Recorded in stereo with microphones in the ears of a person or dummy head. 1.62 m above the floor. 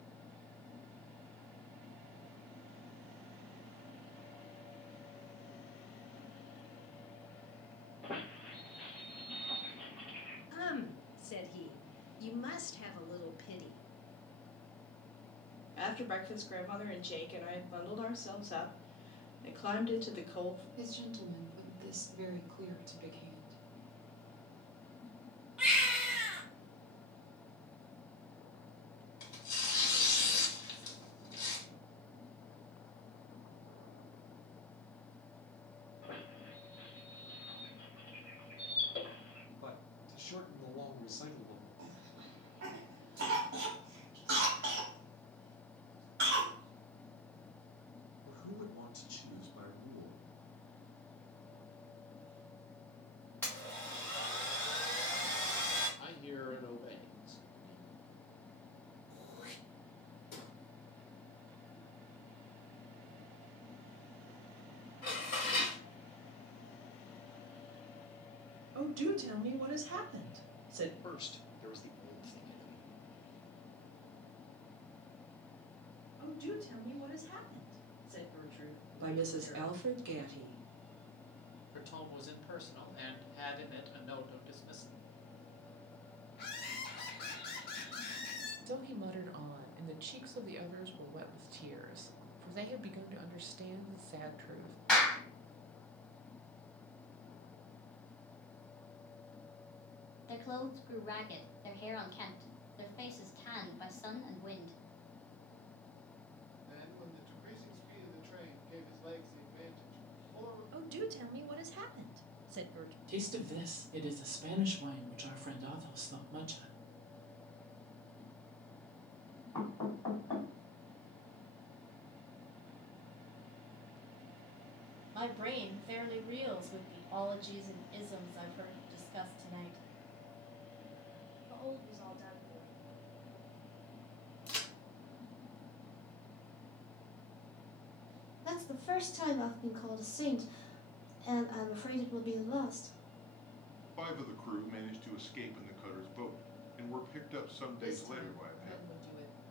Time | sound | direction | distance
8.0 | a squeak | 5° right (ahead or behind) | 1.1 m
10.5 | a woman speaking | 70° left (ahead or behind) | 0.6 m
15.8 | a woman speaking | 40° left (ahead or behind) | 0.7 m
20.8 | a woman speaking | 50° right (ahead or behind) | 0.8 m
25.6 | a baby crying | 5° right (ahead or behind) | 0.9 m
29.2 | tearing paper | 75° left (ahead or behind) | 1.5 m
36.0 | a squeak | 55° left (ahead or behind) | 1.3 m
39.6 | a man speaking | 80° left | 0.7 m
41.8 | a cough | 60° right (ahead or behind) | 0.7 m
48.2 | a man speaking | 70° left (ahead or behind) | 1.4 m
53.4 | a blender | 10° left (ahead or behind) | 1.0 m
56.0 | a man speaking | 35° left (ahead or behind) | 0.7 m
59.1 | throat clearing | 60° left (ahead or behind) | 1.2 m
65.0 | dishes clattering | 45° left (ahead or behind) | 1.3 m
68.8 | a woman speaking | 85° right | 0.6 m
71.0 | a man speaking | 30° left (ahead or behind) | 0.7 m
76.2 | a woman speaking | 10° left (ahead or behind) | 1.1 m
79.0 | a woman speaking | 70° right (ahead or behind) | 0.8 m
81.7 | a man speaking | 65° left (ahead or behind) | 0.9 m
86.3 | laughter | 50° left (ahead or behind) | 1.0 m
88.7 | a woman speaking | 50° right (ahead or behind) | 0.5 m
94.9 | a clap | centre (ahead or behind) | 1.5 m
100.3 | a woman speaking | 15° left (ahead or behind) | 0.9 m
106.7 | a man speaking | 10° right (ahead or behind) | 1.1 m
110.7 | a woman speaking | 60° right (ahead or behind) | 0.5 m
113.1 | a woman speaking | 45° right (ahead or behind) | 0.9 m
119.5 | knocking | 15° left (ahead or behind) | 1.4 m
125.1 | a woman speaking | 20° right (ahead or behind) | 0.5 m
131.5 | a woman speaking | 20° left (ahead or behind) | 0.7 m
134.5 | a crack | 5° left (ahead or behind) | 0.6 m
138.4 | a woman speaking | 30° left (ahead or behind) | 0.7 m
144.0 | a man speaking | 5° left (ahead or behind) | 0.7 m
147.8 | a woman speaking | 55° left (ahead or behind) | 1.2 m